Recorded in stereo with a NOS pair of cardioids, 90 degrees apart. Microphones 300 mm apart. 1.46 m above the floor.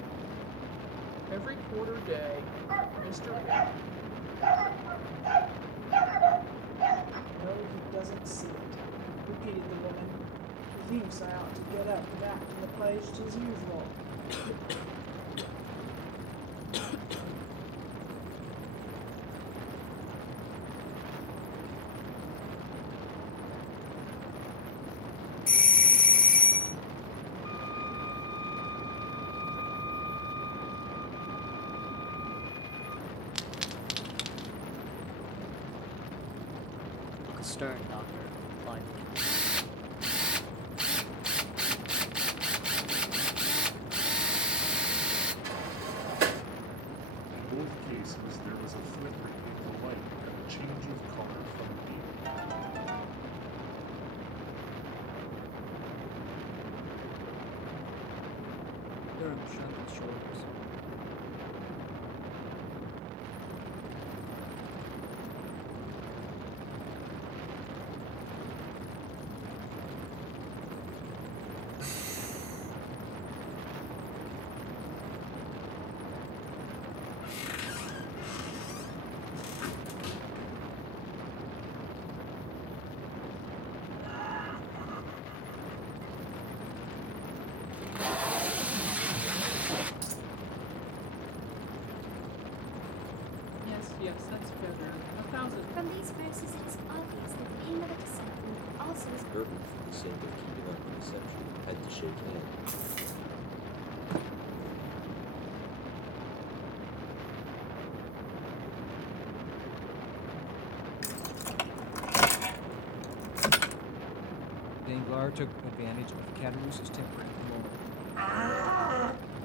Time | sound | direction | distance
1.3 | a woman speaking | 10° right | 1.6 m
2.7 | a dog barking | 55° right | 3.5 m
7.3 | a woman speaking | 65° right | 2.5 m
14.3 | a cough | 70° left | 0.7 m
25.5 | a doorbell | 30° left | 0.5 m
27.4 | a violin | 15° right | 1.2 m
33.4 | a pop | straight ahead | 1.0 m
37.3 | a man speaking | straight ahead | 1.1 m
39.1 | a drill | 5° right | 1.1 m
45.4 | a sliding door | 45° right | 2.5 m
47.4 | a man speaking | 50° right | 3 m
52.2 | a ringtone | 55° right | 3.5 m
59.2 | a man speaking | 65° left | 0.9 m
71.8 | breathing | 60° right | 3 m
77.2 | a cupboard door | 65° left | 1.2 m
84.0 | laughter | 60° right | 2.5 m
87.7 | tape being pulled | 5° right | 0.6 m
90.0 | a dropped coin | 60° right | 3 m
93.6 | a woman speaking | 60° left | 1.1 m
95.8 | a woman speaking | 70° right | 2.5 m
99.3 | a man speaking | 15° left | 1.2 m
102.7 | a splash | 65° right | 2.5 m
104.1 | a sliding door | 60° right | 1.2 m
111.0 | keys jangling | 10° left | 0.9 m
114.9 | a man speaking | 65° left | 0.5 m
118.2 | a shout | 60° right | 3 m